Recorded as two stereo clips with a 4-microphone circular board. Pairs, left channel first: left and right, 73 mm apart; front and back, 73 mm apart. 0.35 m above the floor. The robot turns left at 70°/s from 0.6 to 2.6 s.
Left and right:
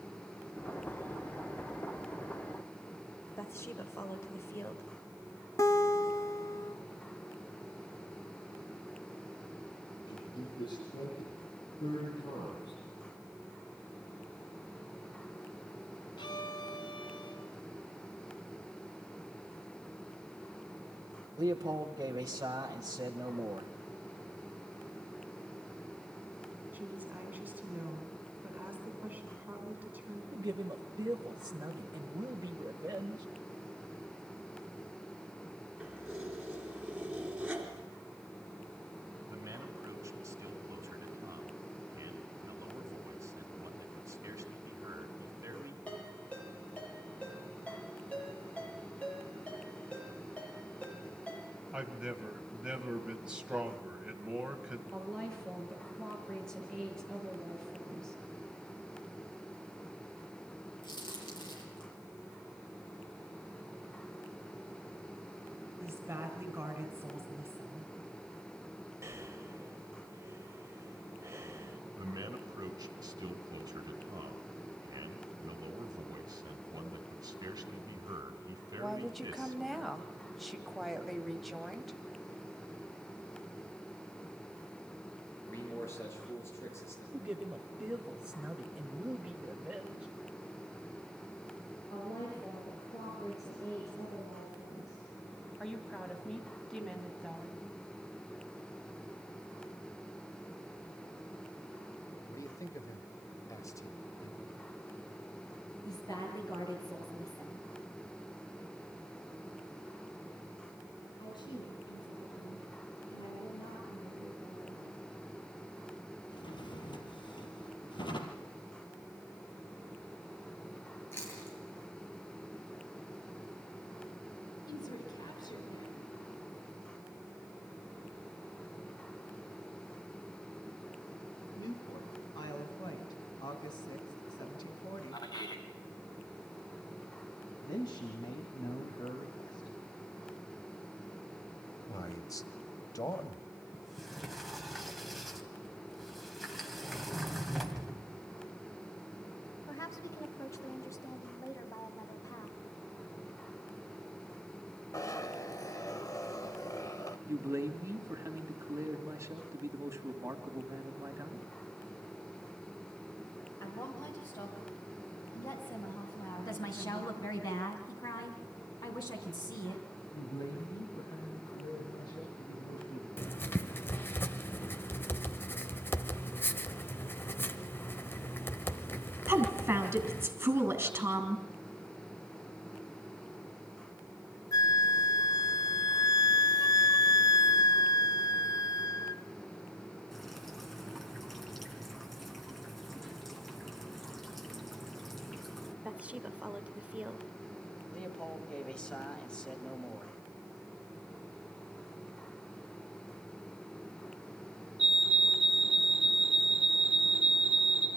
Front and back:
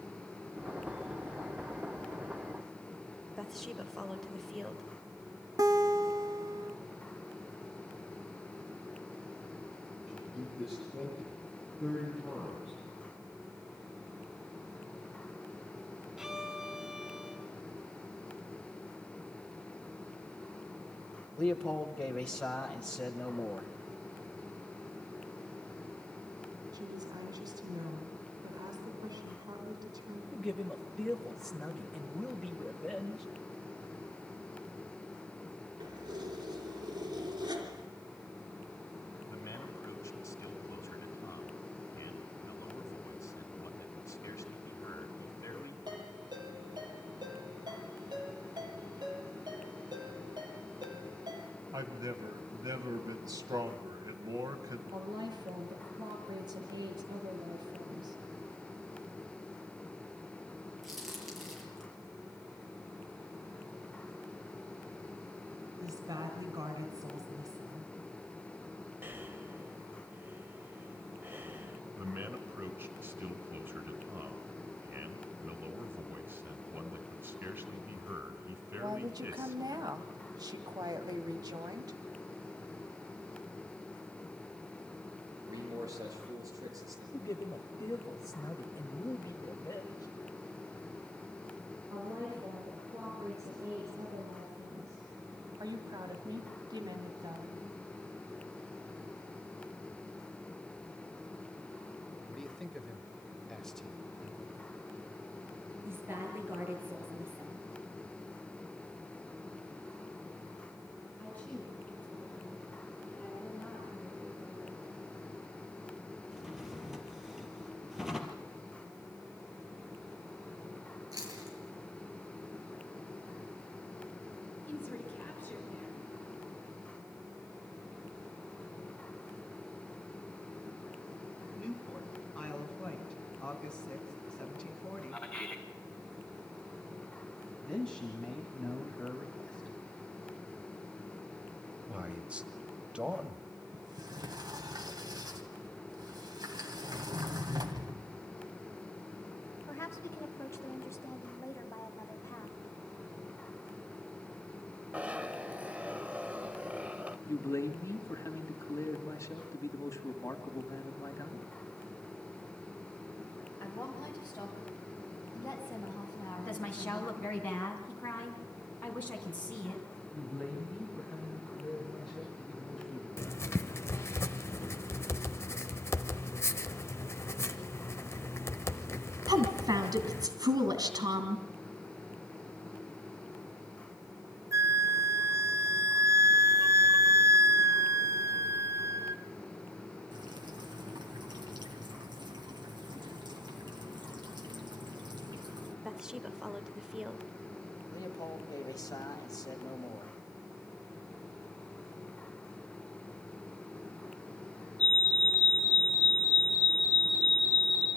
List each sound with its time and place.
3.4 s a woman speaking: 85° left, 1.7 m
5.6 s a guitar: 140° left, 1.0 m
10.1 s a man speaking: 95° left, 8 m
16.2 s a violin: 95° left, 1.6 m
21.4 s a man speaking: 60° right, 1.5 m
26.7 s a woman speaking: 160° right, 3.5 m
30.3 s a man speaking: 75° right, 1.6 m
35.8 s keys jangling: 170° right, 4.5 m
39.3 s a man speaking: 50° right, 2.5 m
45.9 s a ringtone: 160° left, 7 m
51.7 s a man speaking: 170° right, 2.5 m
54.9 s a woman speaking: 170° left, 5.5 m
60.8 s a crack: 90° left, 6.5 m
65.8 s a woman speaking: 155° right, 3.5 m
69.0 s breathing: 130° right, 1.3 m
72.0 s a man speaking: 125° right, 2.5 m
78.8 s a woman speaking: 175° left, 1.9 m
85.5 s a man speaking: 140° left, 6.5 m
87.1 s a man speaking: 25° right, 1.5 m
91.9 s a woman speaking: 130° left, 5 m
95.6 s a woman speaking: 170° left, 3 m
102.3 s a man speaking: 80° left, 1.6 m
105.8 s a woman speaking: 120° left, 7.5 m
111.2 s a woman speaking: 70° left, 9 m
116.3 s a drawer: 95° left, 2.5 m
121.1 s chewing: 145° left, 8 m
124.7 s a woman speaking: 65° left, 5.5 m
131.6 s a woman speaking: 75° left, 3 m
135.1 s a man speaking: 75° left, 4 m
137.6 s a man speaking: 80° left, 2.0 m
141.9 s a man speaking: 110° left, 1.7 m
143.7 s a sliding door: 175° left, 2.5 m
149.7 s a woman speaking: 50° left, 2 m
154.9 s a zipper: 110° left, 0.8 m
157.3 s a man speaking: 45° right, 2.5 m
163.6 s a woman speaking: 60° left, 3 m
166.4 s a woman speaking: 70° left, 3 m
170.1 s a man speaking: 80° left, 3 m
173.2 s writing: 40° left, 1.1 m
179.3 s a woman speaking: 150° right, 3.5 m
184.5 s a flute: 130° left, 0.6 m
190.1 s dripping: 175° left, 2.5 m
195.8 s a woman speaking: 120° right, 1.1 m
197.9 s a man speaking: 15° left, 2 m
204.8 s a fire alarm: straight behind, 8.5 m